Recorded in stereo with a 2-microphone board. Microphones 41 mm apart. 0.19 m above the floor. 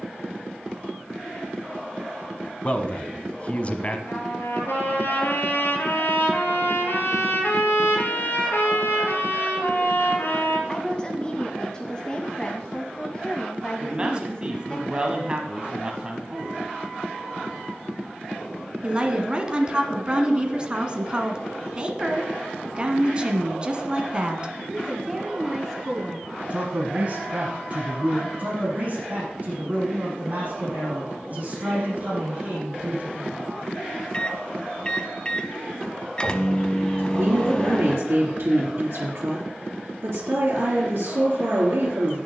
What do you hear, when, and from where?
2.6 s a man speaking: 30° left (ahead or behind), 1.1 m
4.1 s a trumpet: 65° left (ahead or behind), 3 m
10.7 s a woman speaking: 20° left (ahead or behind), 1.1 m
13.8 s a man speaking: 25° right (ahead or behind), 1.2 m
18.8 s a woman speaking: 25° right (ahead or behind), 1.5 m
24.7 s a woman speaking: 10° right (ahead or behind), 1.3 m
26.5 s a man speaking: 40° right (ahead or behind), 1.3 m
28.4 s a man speaking: 40° right (ahead or behind), 7 m
34.1 s a microwave: 20° left (ahead or behind), 0.8 m
37.0 s a woman speaking: 60° right (ahead or behind), 3.5 m